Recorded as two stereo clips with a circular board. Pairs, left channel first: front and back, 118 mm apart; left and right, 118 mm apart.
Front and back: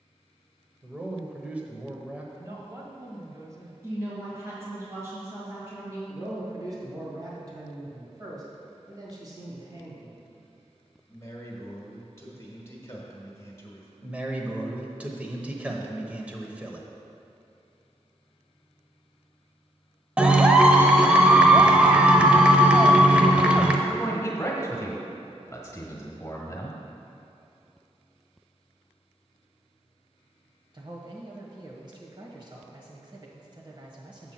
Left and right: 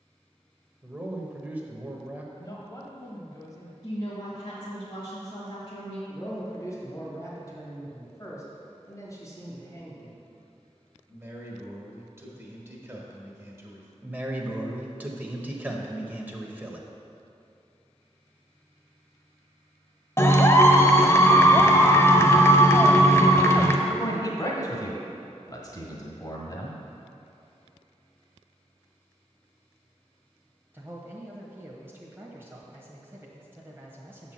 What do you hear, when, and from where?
0.8 s a man speaking: 130° right, 0.9 m
2.4 s a woman speaking: 130° left, 1.6 m
3.8 s a woman speaking: 125° left, 1.8 m
6.1 s a man speaking: 140° left, 2.0 m
11.1 s a man speaking: 45° right, 1.5 m
14.0 s a man speaking: 130° right, 0.9 m
20.2 s a clap: 115° left, 0.7 m
23.9 s a man speaking: 50° left, 1.5 m
30.7 s a man speaking: 155° right, 1.3 m